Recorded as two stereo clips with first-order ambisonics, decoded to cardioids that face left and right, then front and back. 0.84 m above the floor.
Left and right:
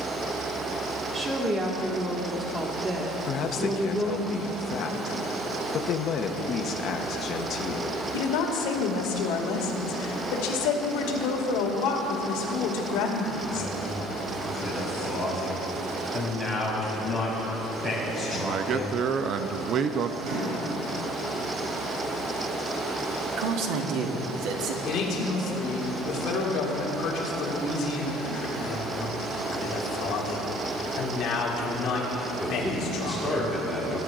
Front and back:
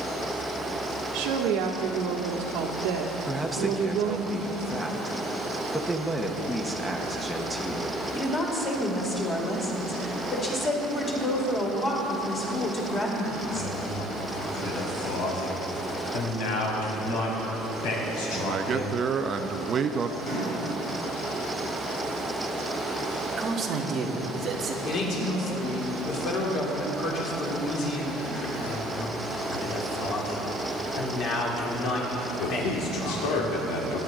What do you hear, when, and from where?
1.1 s a woman speaking: 160° right, 1.5 m
3.3 s a man speaking: 85° left, 0.9 m
8.1 s a woman speaking: 70° left, 2.5 m
13.5 s a man speaking: straight ahead, 4.5 m
18.3 s a man speaking: 125° right, 0.6 m
20.2 s a microwave: 60° right, 5 m
23.4 s a man speaking: 110° right, 1.5 m
24.8 s a man speaking: 45° left, 3 m
28.6 s a man speaking: 40° left, 2.5 m
32.4 s a man speaking: straight ahead, 2.0 m